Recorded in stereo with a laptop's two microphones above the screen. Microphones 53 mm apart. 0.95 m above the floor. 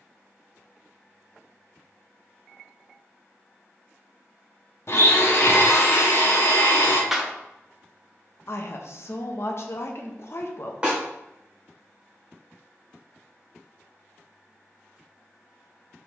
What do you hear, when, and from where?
4.9 s a blender: 55° left (ahead or behind), 0.8 m
7.1 s a clap: 10° right (ahead or behind), 0.9 m
8.5 s a woman speaking: 55° left (ahead or behind), 0.6 m
10.8 s a snare drum: 20° right (ahead or behind), 1.3 m